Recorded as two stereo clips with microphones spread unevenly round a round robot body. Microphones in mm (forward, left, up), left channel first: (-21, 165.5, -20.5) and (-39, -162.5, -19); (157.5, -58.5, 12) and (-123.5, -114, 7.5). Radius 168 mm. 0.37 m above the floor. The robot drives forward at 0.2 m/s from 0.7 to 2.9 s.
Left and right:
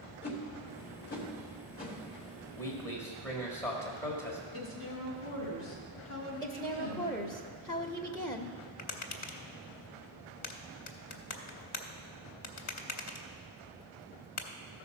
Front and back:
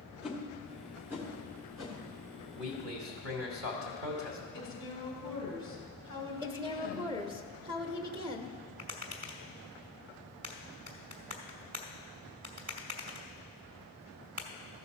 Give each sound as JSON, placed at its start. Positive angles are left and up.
{"t": 0.2, "sound": "a whoosh", "azimuth_deg": 110, "distance_m": 1.3}
{"t": 2.6, "sound": "a man speaking", "azimuth_deg": 165, "distance_m": 1.3}
{"t": 4.5, "sound": "a woman speaking", "azimuth_deg": 130, "distance_m": 3.0}
{"t": 6.4, "sound": "a woman speaking", "azimuth_deg": 150, "distance_m": 0.9}
{"t": 8.8, "sound": "tapping", "azimuth_deg": 125, "distance_m": 0.9}